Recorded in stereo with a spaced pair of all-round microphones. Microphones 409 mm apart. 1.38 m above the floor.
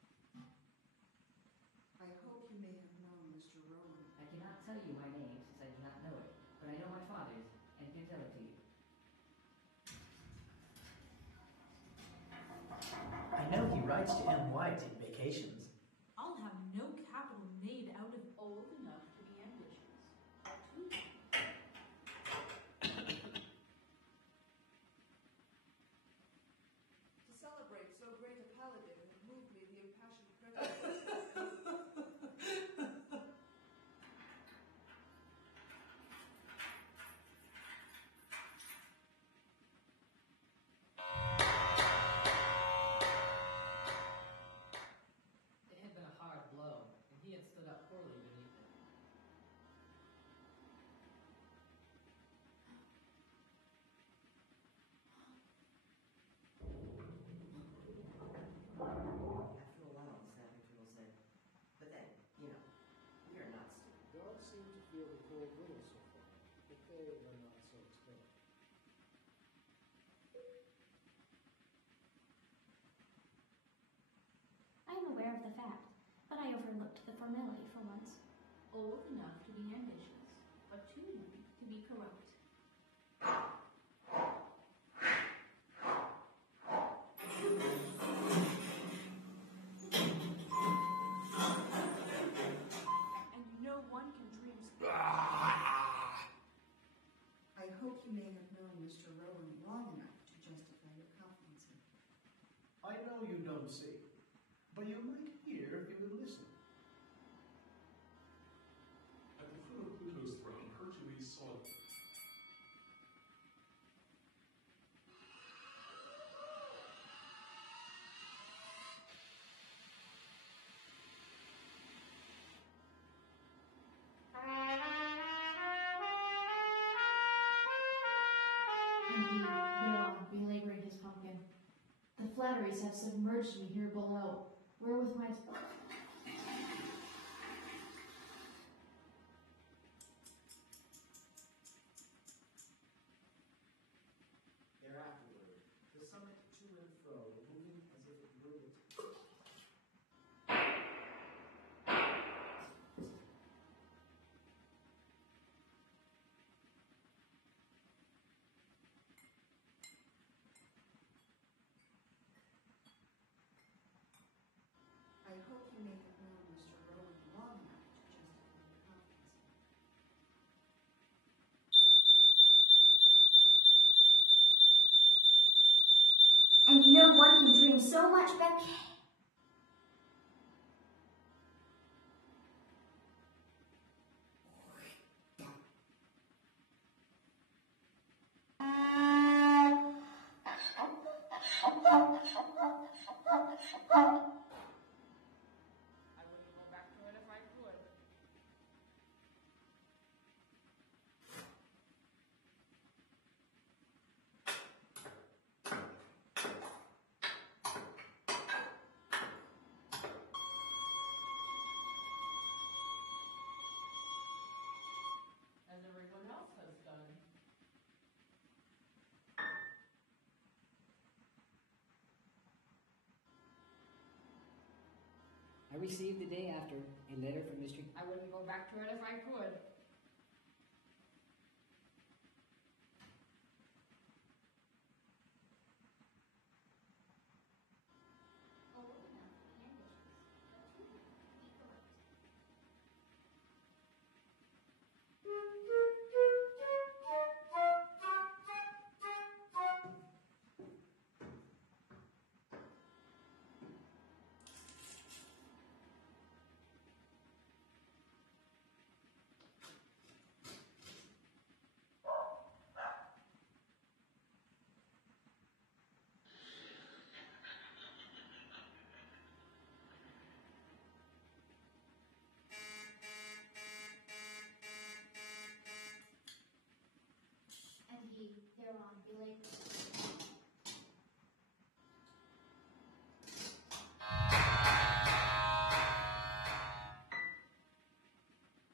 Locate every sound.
0.3 s a running tap: 35° right (ahead or behind), 1.6 m
2.0 s a woman speaking: 55° right (ahead or behind), 0.6 m
4.2 s a man speaking: 85° right, 1.8 m
9.9 s tapping: 80° right, 2 m
13.4 s a man speaking: 75° right (ahead or behind), 1.0 m
16.2 s a woman speaking: 50° left (ahead or behind), 0.6 m
18.4 s a woman speaking: 60° left (ahead or behind), 0.9 m
20.4 s typing on a keyboard: 55° right (ahead or behind), 2.5 m
22.8 s a cough: 65° left (ahead or behind), 0.5 m
27.3 s a woman speaking: 20° right (ahead or behind), 1.1 m
30.6 s a giggle: 50° left (ahead or behind), 0.7 m
34.0 s keys jangling: 35° right (ahead or behind), 1.5 m
41.0 s a clap: 15° left (ahead or behind), 0.6 m
45.7 s a man speaking: 55° right (ahead or behind), 1.4 m
52.6 s a gasp: 50° right (ahead or behind), 2 m
56.6 s a splash: 55° right (ahead or behind), 2 m
59.6 s a man speaking: 45° right (ahead or behind), 1.9 m
64.0 s a man speaking: 15° left (ahead or behind), 0.7 m
70.3 s a cowbell: 55° right (ahead or behind), 1.9 m
74.9 s a woman speaking: 50° right (ahead or behind), 0.6 m
78.7 s a woman speaking: 45° right (ahead or behind), 1.1 m
83.2 s a whoosh: 20° right (ahead or behind), 0.7 m
87.2 s a sliding door: 60° right (ahead or behind), 2.5 m
93.3 s a woman speaking: 65° right (ahead or behind), 0.6 m
94.8 s a scream: 50° right (ahead or behind), 0.5 m
97.6 s a woman speaking: 30° left (ahead or behind), 1.0 m
102.8 s a man speaking: 70° right (ahead or behind), 1.0 m
109.4 s a man speaking: 75° right (ahead or behind), 2.5 m
111.6 s a bell: 25° left (ahead or behind), 1.0 m
115.1 s a splash: 75° right (ahead or behind), 2 m
119.1 s a hiss: 45° right (ahead or behind), 2 m
124.3 s a trumpet: 65° left (ahead or behind), 0.7 m
129.1 s a woman speaking: 45° right (ahead or behind), 1.0 m
135.5 s a toilet flushing: 80° right, 1.4 m
140.0 s scissors: 20° left (ahead or behind), 1.1 m
144.8 s a man speaking: 50° right (ahead or behind), 2 m
148.9 s a splash: 15° right (ahead or behind), 1.0 m
150.5 s a gunshot: 60° right (ahead or behind), 2 m
152.6 s writing: 55° right (ahead or behind), 1.1 m
159.2 s a clink: 65° right (ahead or behind), 1.0 m
165.2 s a woman speaking: 60° right (ahead or behind), 1.6 m
171.7 s a fire alarm: 15° left (ahead or behind), 0.7 m
176.7 s a woman speaking: 45° right (ahead or behind), 1.2 m
178.6 s whispering: 65° right (ahead or behind), 0.6 m
184.4 s throat clearing: 30° right (ahead or behind), 2 m
188.6 s a shout: 65° right (ahead or behind), 0.5 m
194.5 s knocking: 85° right, 1.4 m
196.2 s a woman speaking: 70° right (ahead or behind), 0.6 m
201.2 s a whoosh: 35° left (ahead or behind), 0.5 m
204.5 s chopping: 85° right, 1.5 m
210.3 s a violin: 35° left (ahead or behind), 0.9 m
215.7 s a woman speaking: 85° right, 2.5 m
219.4 s a piano: 50° right (ahead or behind), 2 m
225.7 s a man speaking: 20° right (ahead or behind), 0.5 m
227.9 s a woman speaking: 60° right (ahead or behind), 0.8 m
233.0 s a drawer: 40° right (ahead or behind), 2.0 m
238.7 s a woman speaking: 45° right (ahead or behind), 1.6 m
245.2 s a flute: 10° left (ahead or behind), 0.8 m
249.8 s footsteps: 30° right (ahead or behind), 1.6 m; by 253.8 s 50° right (ahead or behind), 3.5 m
254.4 s crumpling: 15° left (ahead or behind), 1.2 m
259.4 s scissors: 30° left (ahead or behind), 1.4 m
262.0 s a dog barking: 30° right (ahead or behind), 1.6 m
266.2 s laughter: 30° left (ahead or behind), 0.9 m
272.5 s an alarm clock: 60° right (ahead or behind), 2 m
276.0 s a camera shutter: 30° left (ahead or behind), 1.0 m
277.9 s a woman speaking: 75° right (ahead or behind), 2.0 m
279.4 s tape being pulled: 80° right, 1.2 m
284.0 s a clap: 50° right (ahead or behind), 2.5 m
287.1 s a piano: 55° right (ahead or behind), 0.7 m